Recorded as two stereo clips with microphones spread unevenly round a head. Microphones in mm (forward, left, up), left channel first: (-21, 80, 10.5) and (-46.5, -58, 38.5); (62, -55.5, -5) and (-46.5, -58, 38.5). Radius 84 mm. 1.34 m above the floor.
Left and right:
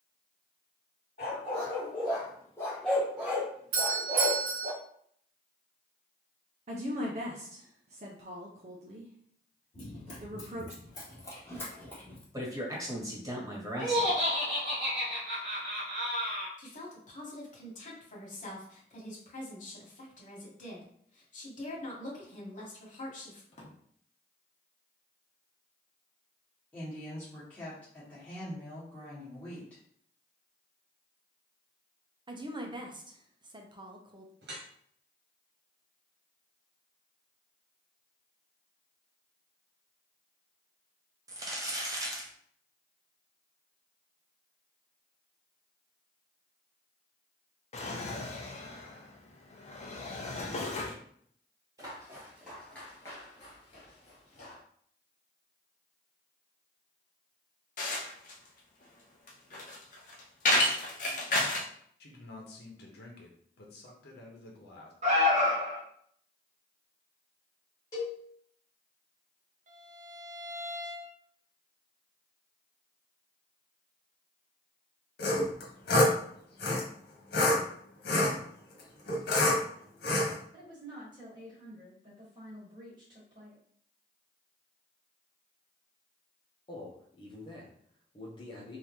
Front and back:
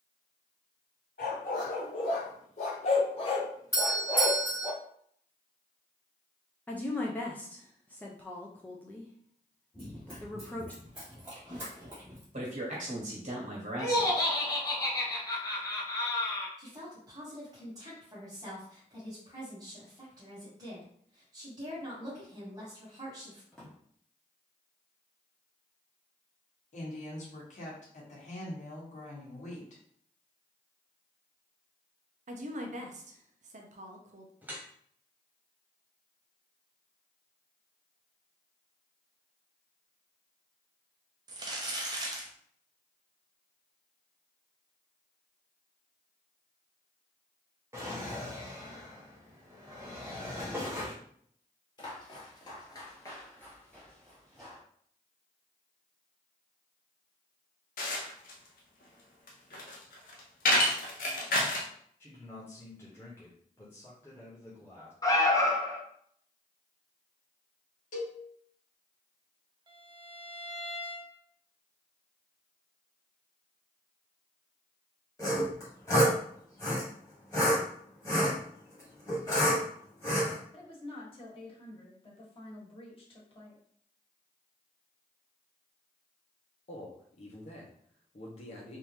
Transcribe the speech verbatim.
"I do my best," said Paul coldly. The reproach. "But if your excellency doubt my veracity..." She felt a positive contempt for herself that his presence should affect her as it did. She dared not look at him lest her heart should... Indians were kept at the hand mill grinding wheat. "I do my best," said Paul coldly. She did not seem to drink it, but sucked it out of the glass. It was not till eight hundred that the final breach took place. Oh, even then, would the Abbey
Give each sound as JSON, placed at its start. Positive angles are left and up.
{"t": 1.2, "sound": "a dog barking", "azimuth_deg": 25, "distance_m": 1.7}
{"t": 3.7, "sound": "a doorbell", "azimuth_deg": -55, "distance_m": 1.8}
{"t": 6.7, "sound": "a woman speaking", "azimuth_deg": -55, "distance_m": 0.6}
{"t": 9.7, "sound": "running footsteps", "azimuth_deg": 110, "distance_m": 1.8}
{"t": 12.3, "sound": "a man speaking", "azimuth_deg": -170, "distance_m": 1.6}
{"t": 13.8, "sound": "laughter", "azimuth_deg": -55, "distance_m": 2.0}
{"t": 16.6, "sound": "a woman speaking", "azimuth_deg": 110, "distance_m": 1.5}
{"t": 23.5, "sound": "a drawer", "azimuth_deg": 120, "distance_m": 0.9}
{"t": 26.7, "sound": "a woman speaking", "azimuth_deg": -5, "distance_m": 1.6}
{"t": 32.3, "sound": "a woman speaking", "azimuth_deg": -160, "distance_m": 0.7}
{"t": 34.4, "sound": "dripping", "azimuth_deg": -105, "distance_m": 1.1}
{"t": 41.3, "sound": "crumpling", "azimuth_deg": -155, "distance_m": 0.8}
{"t": 47.7, "sound": "a drawer", "azimuth_deg": 125, "distance_m": 0.8}
{"t": 51.8, "sound": "footsteps", "azimuth_deg": -60, "distance_m": 1.7}
{"t": 57.8, "sound": "dishes clattering", "azimuth_deg": 30, "distance_m": 0.7}
{"t": 62.0, "sound": "a man speaking", "azimuth_deg": 85, "distance_m": 1.0}
{"t": 65.0, "sound": "an alarm", "azimuth_deg": -70, "distance_m": 0.8}
{"t": 67.9, "sound": "a cowbell", "azimuth_deg": 5, "distance_m": 2.0}
{"t": 69.7, "sound": "a violin", "azimuth_deg": -135, "distance_m": 0.8}
{"t": 75.2, "sound": "sawing", "azimuth_deg": 75, "distance_m": 1.2}
{"t": 80.5, "sound": "a woman speaking", "azimuth_deg": -35, "distance_m": 1.7}
{"t": 86.7, "sound": "a man speaking", "azimuth_deg": 20, "distance_m": 1.0}